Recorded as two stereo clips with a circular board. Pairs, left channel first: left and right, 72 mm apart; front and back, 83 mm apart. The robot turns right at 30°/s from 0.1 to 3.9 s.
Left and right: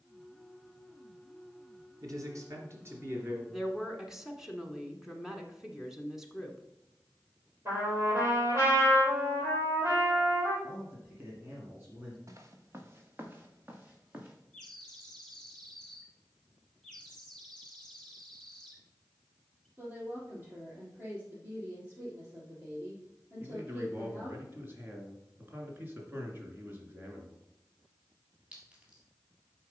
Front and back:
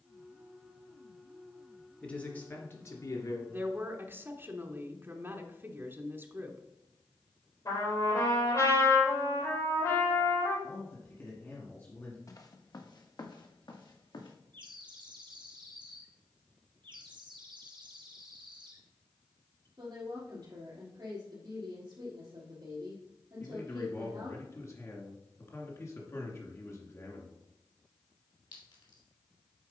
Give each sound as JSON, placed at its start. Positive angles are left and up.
{"t": 2.0, "sound": "a man speaking", "azimuth_deg": -75, "distance_m": 2.5}
{"t": 3.5, "sound": "a woman speaking", "azimuth_deg": 180, "distance_m": 1.2}
{"t": 7.7, "sound": "a trumpet", "azimuth_deg": -40, "distance_m": 5.0}
{"t": 10.6, "sound": "a man speaking", "azimuth_deg": -45, "distance_m": 2.0}
{"t": 12.3, "sound": "footsteps", "azimuth_deg": -45, "distance_m": 1.3}
{"t": 14.5, "sound": "a bird", "azimuth_deg": 180, "distance_m": 3.0}
{"t": 19.8, "sound": "a woman speaking", "azimuth_deg": -145, "distance_m": 3.0}
{"t": 23.4, "sound": "a man speaking", "azimuth_deg": -40, "distance_m": 2.0}
{"t": 28.5, "sound": "a clink", "azimuth_deg": -15, "distance_m": 3.0}